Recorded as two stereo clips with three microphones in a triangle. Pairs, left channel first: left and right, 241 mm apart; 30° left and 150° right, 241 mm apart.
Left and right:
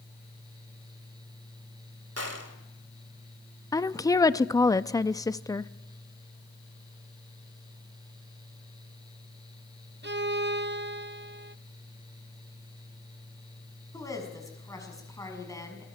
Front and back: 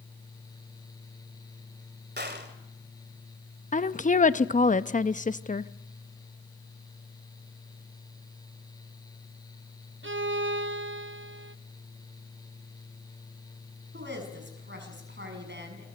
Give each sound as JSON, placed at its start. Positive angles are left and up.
{"t": 2.2, "sound": "a gunshot", "azimuth_deg": -100, "distance_m": 2.5}
{"t": 3.7, "sound": "a woman speaking", "azimuth_deg": 30, "distance_m": 0.6}
{"t": 10.0, "sound": "a violin", "azimuth_deg": -125, "distance_m": 0.6}
{"t": 13.9, "sound": "a woman speaking", "azimuth_deg": 165, "distance_m": 6.0}